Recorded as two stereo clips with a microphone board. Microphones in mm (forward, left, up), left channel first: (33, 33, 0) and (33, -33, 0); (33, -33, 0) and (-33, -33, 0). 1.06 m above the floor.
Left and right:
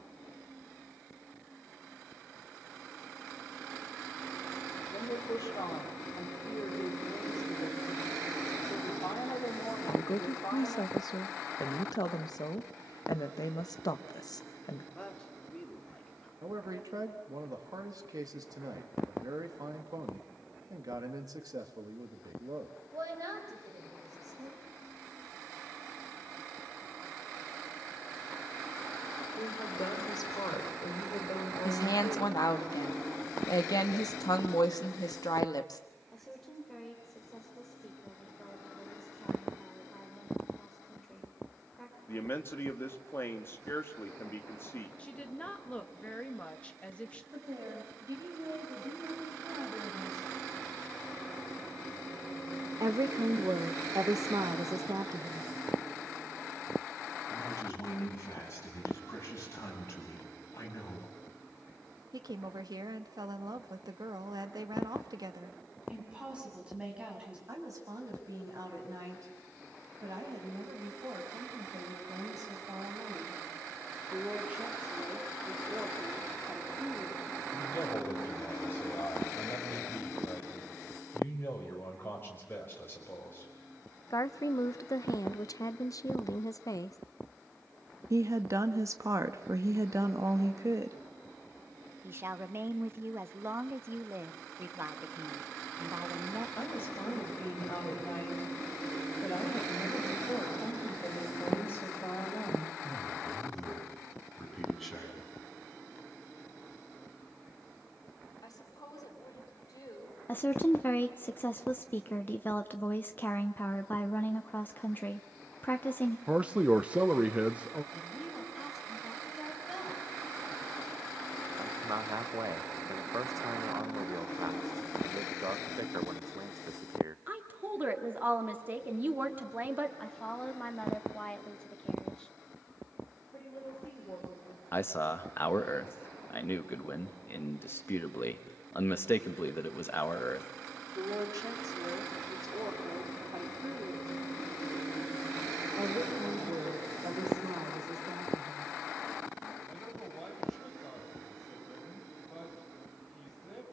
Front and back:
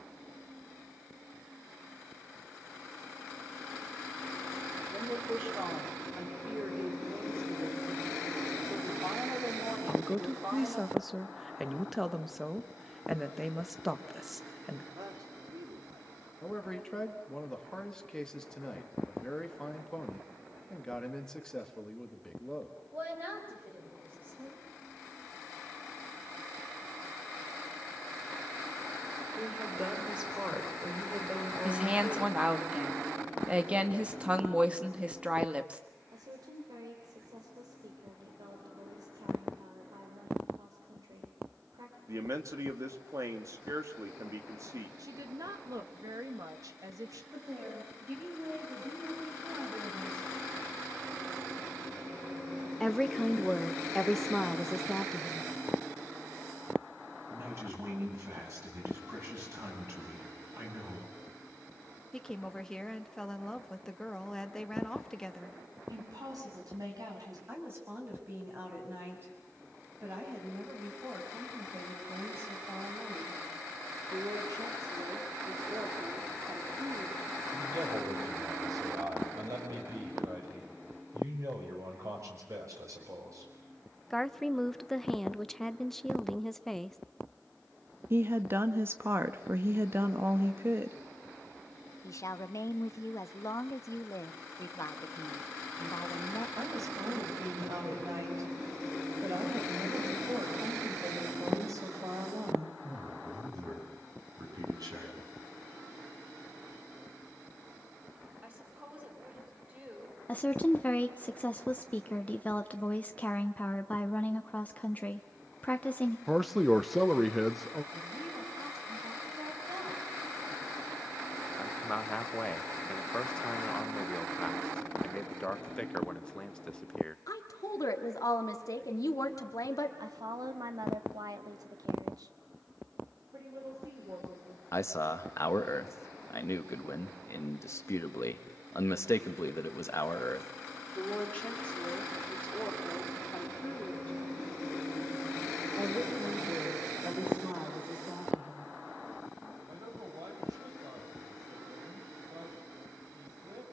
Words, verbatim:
Then they pushed on, and fear gave wings to their feet. So the final remorse. I'll go to the police officer, and you tell them so, and that they must stop this. And that's really nice. However, he tried one of the hardest cases tonight, a very fine pony, and got him in successfully with a big load. Why not if it amuses him? He had done his part, and he had done his hands went out again. Again his tongue moistened his dry lips. A certain very successful speaker developed a very strong power by running cross country. The immensity of this plain scarcely can be conceived. She did not look very much as if she... But there, Vivier will do no weak libel of us. Every kind word, every smile was a stab to him. Night is waning fast, and it is precious time to me. I know. He came over here and fell in love with the girl, and they ran off together. Impossible to make out who's... I was fond of being out at night, but I had never before contemplated going so far alone. The Lord Chancellor, Miss Walker, had approved. You devil with me, Mademoiselle, and let me be, cried he. You know your own conscience best, I suppose. Garth removed the hand which had been shielding his face. He had done his part, for he had done all he could. He shall remain with you as long as you live, replied the king, and I will never... I was fond of being out at night, but I had never before contemplated going so far alone. Never, never, repeated Shaggy. I suppose it wouldn't do. A certain very successful speaker developed voice carrying power by running across country, practicing parsley or celery heads. Are... And we will pass Compositeur Bell. I came out halfway, and the first time an automobile passed, it made the dark thicker when its lamps disappeared. I told her it was all a mistake and you weren't to blame, but I followed my mother quietly to the carriage. Pretty little feet, I saw our Earth. I knew, Goodwin, indisputably, unmistakably, that it was our Earth. The Lord Chancellor, its oracle, had approved. Every kind word, every smile was a stab to him. I don't know why the Swiss are so, said Britain, but he's left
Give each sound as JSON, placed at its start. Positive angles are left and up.
{"t": 4.9, "sound": "a woman speaking", "azimuth_deg": 125, "distance_m": 3.5}
{"t": 9.9, "sound": "a woman speaking", "azimuth_deg": 90, "distance_m": 1.1}
{"t": 14.9, "sound": "a man speaking", "azimuth_deg": 165, "distance_m": 2.5}
{"t": 16.4, "sound": "a man speaking", "azimuth_deg": -80, "distance_m": 2.0}
{"t": 22.9, "sound": "a woman speaking", "azimuth_deg": -120, "distance_m": 6.5}
{"t": 29.4, "sound": "a woman speaking", "azimuth_deg": 105, "distance_m": 4.0}
{"t": 31.6, "sound": "a woman speaking", "azimuth_deg": 110, "distance_m": 1.5}
{"t": 36.1, "sound": "a woman speaking", "azimuth_deg": 175, "distance_m": 3.0}
{"t": 42.1, "sound": "a man speaking", "azimuth_deg": 140, "distance_m": 1.8}
{"t": 45.0, "sound": "a woman speaking", "azimuth_deg": 160, "distance_m": 1.8}
{"t": 47.3, "sound": "a woman speaking", "azimuth_deg": -130, "distance_m": 5.5}
{"t": 52.8, "sound": "a woman speaking", "azimuth_deg": -85, "distance_m": 1.1}
{"t": 57.3, "sound": "a man speaking", "azimuth_deg": 140, "distance_m": 9.0}
{"t": 62.1, "sound": "a woman speaking", "azimuth_deg": -80, "distance_m": 1.5}
{"t": 65.9, "sound": "a woman speaking", "azimuth_deg": -165, "distance_m": 8.5}
{"t": 67.5, "sound": "a woman speaking", "azimuth_deg": -125, "distance_m": 6.0}
{"t": 74.1, "sound": "a woman speaking", "azimuth_deg": -160, "distance_m": 3.0}
{"t": 77.5, "sound": "a man speaking", "azimuth_deg": 145, "distance_m": 6.0}
{"t": 84.1, "sound": "a woman speaking", "azimuth_deg": 85, "distance_m": 0.8}
{"t": 88.1, "sound": "a woman speaking", "azimuth_deg": -130, "distance_m": 1.2}
{"t": 92.0, "sound": "a woman speaking", "azimuth_deg": -35, "distance_m": 1.1}
{"t": 96.6, "sound": "a woman speaking", "azimuth_deg": 145, "distance_m": 5.0}
{"t": 102.8, "sound": "a man speaking", "azimuth_deg": 175, "distance_m": 8.0}
{"t": 108.4, "sound": "a woman speaking", "azimuth_deg": 115, "distance_m": 5.0}
{"t": 110.3, "sound": "a woman speaking", "azimuth_deg": 50, "distance_m": 0.9}
{"t": 116.3, "sound": "a man speaking", "azimuth_deg": -90, "distance_m": 0.8}
{"t": 117.9, "sound": "a woman speaking", "azimuth_deg": -175, "distance_m": 6.5}
{"t": 121.6, "sound": "a man speaking", "azimuth_deg": -75, "distance_m": 1.1}
{"t": 127.3, "sound": "a woman speaking", "azimuth_deg": -30, "distance_m": 2.5}
{"t": 130.0, "sound": "a woman speaking", "azimuth_deg": 165, "distance_m": 1.6}
{"t": 133.3, "sound": "a woman speaking", "azimuth_deg": 150, "distance_m": 4.0}
{"t": 134.7, "sound": "a man speaking", "azimuth_deg": 35, "distance_m": 1.4}
{"t": 140.9, "sound": "a woman speaking", "azimuth_deg": -70, "distance_m": 3.5}
{"t": 145.8, "sound": "a woman speaking", "azimuth_deg": -115, "distance_m": 4.5}
{"t": 149.7, "sound": "a man speaking", "azimuth_deg": 170, "distance_m": 6.0}